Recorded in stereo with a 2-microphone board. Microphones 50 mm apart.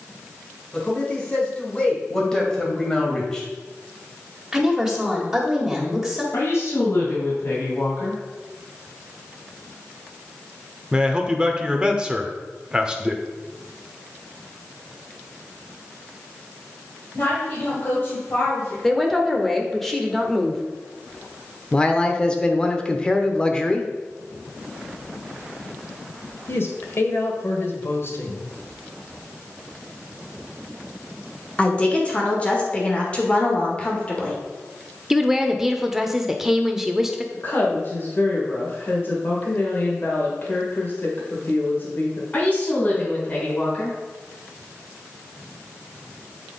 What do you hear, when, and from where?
0.7 s a man speaking: 20° left (ahead or behind), 3 m
2.1 s a man speaking: 10° left (ahead or behind), 2.5 m
4.5 s a woman speaking: 10° right (ahead or behind), 1.6 m
6.3 s a woman speaking: 55° left (ahead or behind), 2.5 m
10.9 s a man speaking: 15° right (ahead or behind), 0.9 m
17.1 s a woman speaking: 40° left (ahead or behind), 2 m
18.8 s a woman speaking: 5° left (ahead or behind), 1.1 m
21.7 s a man speaking: 20° left (ahead or behind), 0.8 m
26.5 s a woman speaking: 50° left (ahead or behind), 1.5 m
31.6 s a woman speaking: 25° left (ahead or behind), 1.5 m
35.1 s a woman speaking: 5° right (ahead or behind), 0.8 m
37.3 s a woman speaking: 40° left (ahead or behind), 1.8 m
42.3 s a woman speaking: 30° left (ahead or behind), 4 m